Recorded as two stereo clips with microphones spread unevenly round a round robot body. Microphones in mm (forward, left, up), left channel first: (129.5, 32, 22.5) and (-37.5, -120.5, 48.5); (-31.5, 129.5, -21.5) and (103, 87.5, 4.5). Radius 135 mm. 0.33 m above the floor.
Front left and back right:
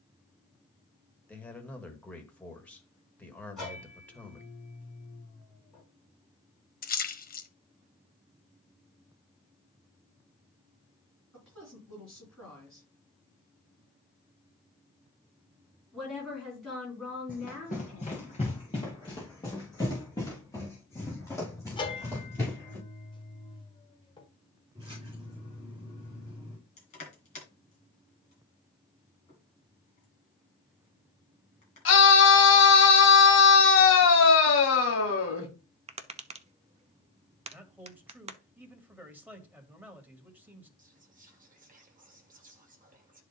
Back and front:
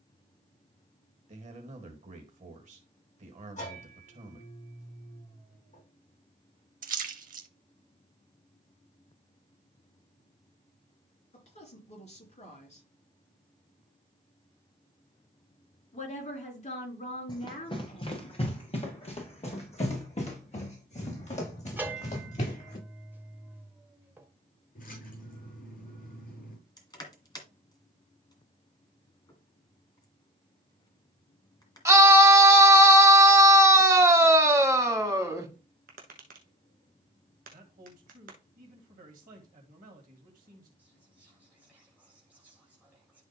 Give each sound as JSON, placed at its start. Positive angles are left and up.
{"t": 1.3, "sound": "a man speaking", "azimuth_deg": -30, "distance_m": 1.8}
{"t": 3.6, "sound": "a bell", "azimuth_deg": 130, "distance_m": 6.5}
{"t": 6.8, "sound": "a splash", "azimuth_deg": 5, "distance_m": 1.2}
{"t": 11.3, "sound": "a woman speaking", "azimuth_deg": 130, "distance_m": 4.0}
{"t": 15.9, "sound": "a woman speaking", "azimuth_deg": 130, "distance_m": 4.0}
{"t": 17.3, "sound": "running footsteps", "azimuth_deg": 100, "distance_m": 2.0}
{"t": 21.8, "sound": "a bell", "azimuth_deg": 65, "distance_m": 0.9}
{"t": 24.8, "sound": "a splash", "azimuth_deg": 150, "distance_m": 5.0}
{"t": 26.8, "sound": "crushing", "azimuth_deg": 105, "distance_m": 2.0}
{"t": 31.9, "sound": "a scream", "azimuth_deg": 55, "distance_m": 2.0}
{"t": 35.9, "sound": "tapping", "azimuth_deg": -75, "distance_m": 0.8}
{"t": 37.5, "sound": "a man speaking", "azimuth_deg": -50, "distance_m": 1.8}
{"t": 40.8, "sound": "whispering", "azimuth_deg": -110, "distance_m": 1.7}